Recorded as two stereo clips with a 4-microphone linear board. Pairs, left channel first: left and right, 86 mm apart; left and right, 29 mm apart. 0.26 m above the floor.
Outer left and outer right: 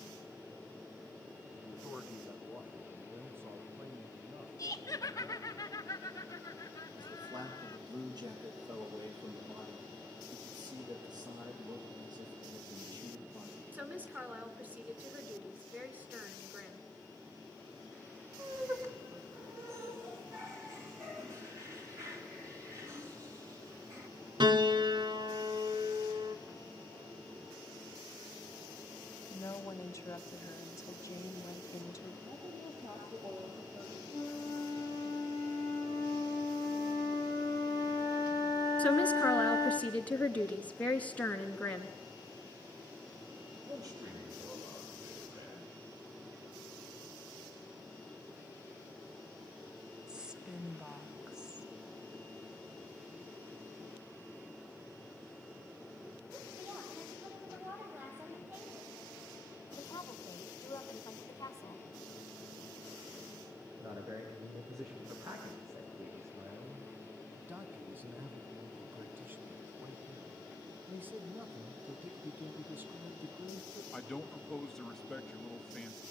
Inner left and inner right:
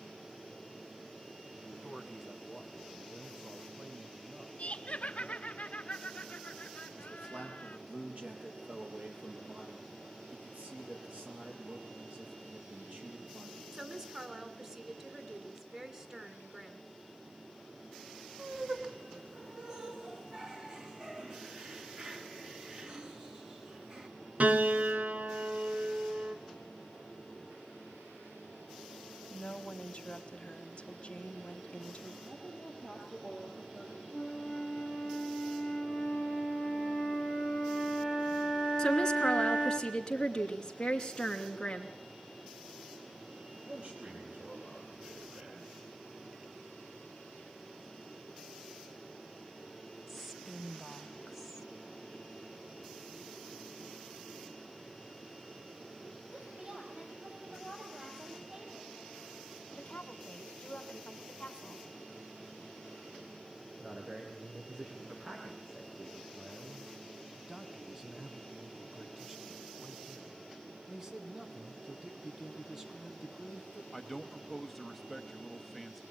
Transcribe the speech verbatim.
The authorities have watched and the flap of the blue jacket fell away from the bottom. You could see that the side looked as if it had been chewed by. So Miss Carlyle proceeded to her duties, very stern and grim. No one interrupted her until Jane went into not to oil So Miss Carlyle proceeded to her duties, very stern and grim. Spin box. Not a very convenient position for packing, said Please, ma'am. Doctor is an advocate practitioner. What is it? They said nothing predicted to be described the grave. I don't propose to respect your little fancy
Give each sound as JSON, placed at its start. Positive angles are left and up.
{"t": 1.6, "sound": "a man speaking", "side_deg": 0, "distance_m": 1.8}
{"t": 4.6, "sound": "laughter", "side_deg": 40, "distance_m": 1.7}
{"t": 7.0, "sound": "a man speaking", "side_deg": -55, "distance_m": 5.0}
{"t": 13.7, "sound": "a woman speaking", "side_deg": -20, "distance_m": 2.5}
{"t": 18.4, "sound": "laughter", "side_deg": -35, "distance_m": 3.0}
{"t": 24.4, "sound": "a piano", "side_deg": -65, "distance_m": 1.2}
{"t": 29.3, "sound": "a woman speaking", "side_deg": 40, "distance_m": 1.4}
{"t": 32.2, "sound": "a woman speaking", "side_deg": -40, "distance_m": 4.5}
{"t": 34.1, "sound": "a flute", "side_deg": -40, "distance_m": 4.5}
{"t": 38.8, "sound": "a woman speaking", "side_deg": 20, "distance_m": 2.5}
{"t": 43.7, "sound": "a man speaking", "side_deg": -50, "distance_m": 6.0}
{"t": 50.1, "sound": "a woman speaking", "side_deg": -10, "distance_m": 1.2}
{"t": 56.3, "sound": "a woman speaking", "side_deg": -30, "distance_m": 7.5}
{"t": 59.7, "sound": "a woman speaking", "side_deg": 45, "distance_m": 1.3}
{"t": 63.8, "sound": "a man speaking", "side_deg": -35, "distance_m": 4.0}
{"t": 67.4, "sound": "a man speaking", "side_deg": -25, "distance_m": 2.0}
{"t": 73.9, "sound": "a man speaking", "side_deg": 5, "distance_m": 1.1}